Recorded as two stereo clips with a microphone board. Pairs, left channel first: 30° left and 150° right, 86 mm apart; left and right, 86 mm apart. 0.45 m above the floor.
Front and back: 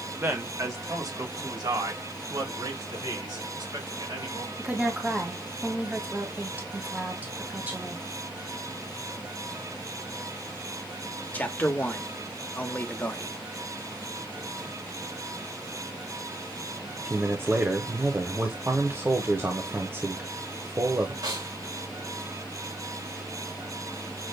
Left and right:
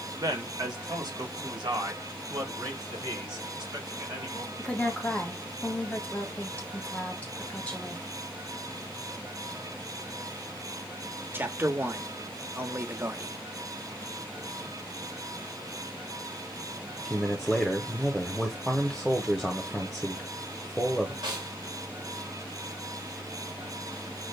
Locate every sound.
0.2 s a man speaking: 100° right, 1.2 m; by 4.5 s 125° right, 4 m
4.6 s a woman speaking: 150° left, 0.9 m
11.3 s a man speaking: 35° right, 1.0 m
17.1 s a man speaking: 175° left, 0.9 m
21.2 s a snare drum: 120° right, 3.5 m